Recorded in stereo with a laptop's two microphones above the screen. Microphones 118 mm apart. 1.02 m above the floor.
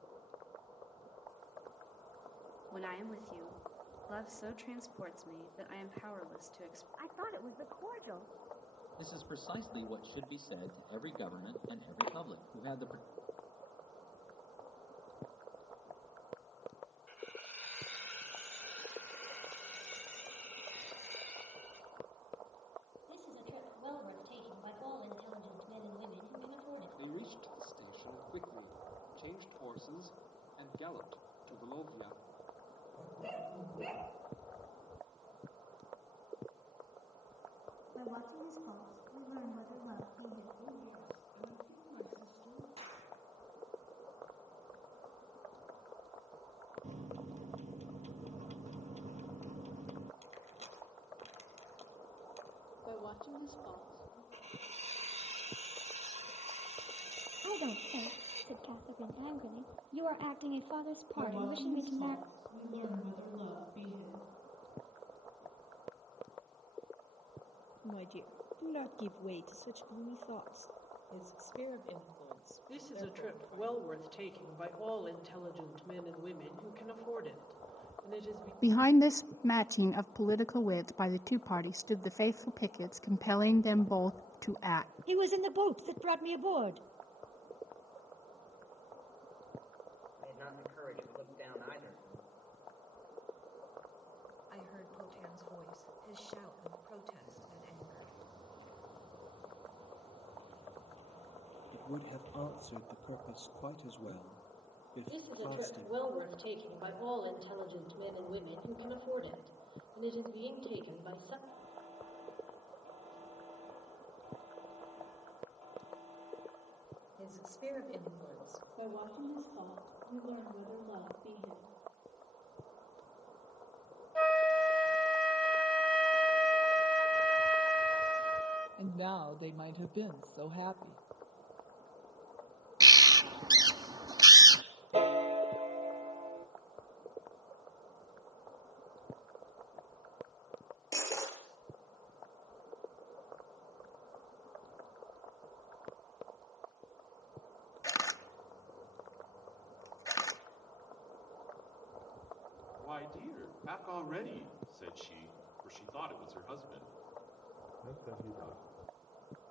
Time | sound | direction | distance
2.7 | a woman speaking | 5° left (ahead or behind) | 2.5 m
7.0 | a woman speaking | 20° right (ahead or behind) | 0.9 m
9.0 | a man speaking | 40° left (ahead or behind) | 1.3 m
12.0 | a splash | 50° left (ahead or behind) | 0.9 m
17.1 | cutlery clinking | 10° left (ahead or behind) | 3.5 m
23.1 | a woman speaking | 50° right (ahead or behind) | 7 m
27.0 | a man speaking | 40° left (ahead or behind) | 2 m
33.0 | a dog barking | centre (ahead or behind) | 4.5 m
38.0 | a woman speaking | 30° right (ahead or behind) | 8.5 m
40.6 | a woman speaking | 55° right (ahead or behind) | 10 m
42.8 | a clap | 55° right (ahead or behind) | 8 m
46.8 | a microwave | 80° right | 0.6 m
50.2 | crushing | 70° right (ahead or behind) | 4.5 m
52.9 | a woman speaking | 40° left (ahead or behind) | 2.5 m
54.3 | cutlery clinking | 65° right (ahead or behind) | 1.5 m
57.4 | a woman speaking | 50° right (ahead or behind) | 1.4 m
61.2 | a woman speaking | 75° right (ahead or behind) | 9 m
67.8 | a woman speaking | 65° left (ahead or behind) | 0.8 m
71.1 | a woman speaking | 65° left (ahead or behind) | 1.9 m
72.7 | a woman speaking | centre (ahead or behind) | 2.5 m
78.6 | a woman speaking | 25° left (ahead or behind) | 0.5 m
85.1 | a woman speaking | 65° right (ahead or behind) | 0.8 m
90.2 | a man speaking | 10° right (ahead or behind) | 4 m
94.5 | a woman speaking | centre (ahead or behind) | 4.5 m
97.2 | footsteps | 30° right (ahead or behind) | 10 m
101.7 | a man speaking | 55° left (ahead or behind) | 1.3 m
105.1 | a woman speaking | 45° right (ahead or behind) | 4 m
111.5 | a buzzer | 70° right (ahead or behind) | 7 m
117.2 | a woman speaking | 10° right (ahead or behind) | 4 m
118.8 | a woman speaking | 70° right (ahead or behind) | 3.5 m
124.2 | a flute | 10° left (ahead or behind) | 1.7 m
128.8 | a woman speaking | 50° right (ahead or behind) | 0.9 m
132.8 | a bird | 35° right (ahead or behind) | 0.5 m
134.9 | a piano | 60° right (ahead or behind) | 1.0 m
140.9 | breaking glass | 25° left (ahead or behind) | 8.5 m
147.8 | a camera shutter | 30° left (ahead or behind) | 0.7 m
152.8 | a man speaking | centre (ahead or behind) | 3 m
157.8 | a man speaking | 15° right (ahead or behind) | 3.5 m